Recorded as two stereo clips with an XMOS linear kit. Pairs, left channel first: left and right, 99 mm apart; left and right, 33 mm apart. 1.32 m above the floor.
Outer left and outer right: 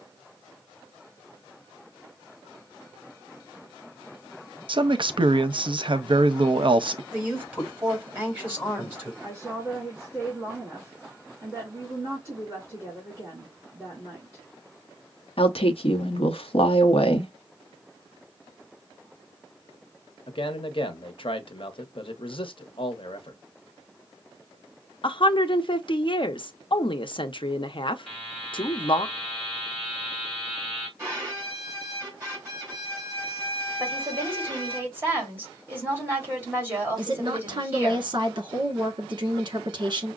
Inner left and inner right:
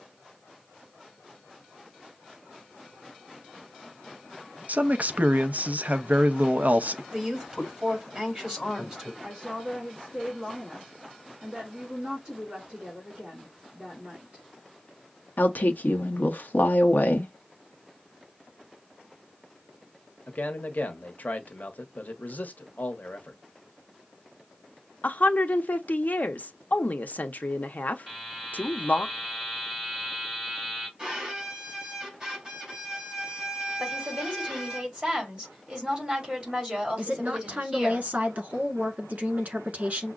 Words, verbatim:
Some experiences have very little else. The youth put forth anxious arms to... I saw that I had stayed long enough, and that we were not to be left together again that night. I'll take you and we'll fly away. Again and again they tried to melt it, but it resisted all their effort. A hundred and fifty years, only a century and a half. Too long. But his ability to imitate sounds is not an accurate measure of his ability to hear. Is it not time to lay aside the whole work of the dream interpretation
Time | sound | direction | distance
4.7 | a man speaking | 55° right (ahead or behind) | 0.5 m
7.1 | a man speaking | 20° right (ahead or behind) | 3.5 m
9.2 | a woman speaking | 30° right (ahead or behind) | 2.5 m
15.4 | a woman speaking | 70° left (ahead or behind) | 0.7 m
20.3 | a man speaking | 60° left (ahead or behind) | 0.8 m
25.0 | a woman speaking | 60° left (ahead or behind) | 0.6 m
28.1 | a buzzer | centre (ahead or behind) | 2.5 m
31.0 | a violin | 25° right (ahead or behind) | 4 m
33.8 | a woman speaking | 20° right (ahead or behind) | 2.5 m
37.0 | a woman speaking | 50° right (ahead or behind) | 1.3 m